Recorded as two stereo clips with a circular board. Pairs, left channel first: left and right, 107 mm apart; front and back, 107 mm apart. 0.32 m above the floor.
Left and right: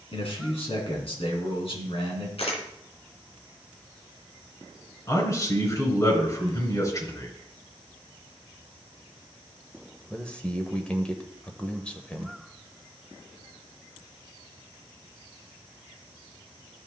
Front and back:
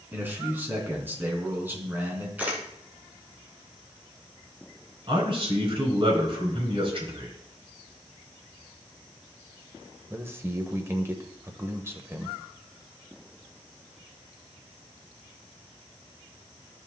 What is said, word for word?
In a few seconds they rose and ran. I received a letter from him yesterday. Let's see if we can get a glimpse of him.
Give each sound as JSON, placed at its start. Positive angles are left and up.
{"t": 0.1, "sound": "a man speaking", "azimuth_deg": 110, "distance_m": 3.5}
{"t": 2.4, "sound": "a camera shutter", "azimuth_deg": 105, "distance_m": 2.5}
{"t": 5.1, "sound": "a man speaking", "azimuth_deg": 145, "distance_m": 4.0}
{"t": 10.1, "sound": "a man speaking", "azimuth_deg": 155, "distance_m": 1.2}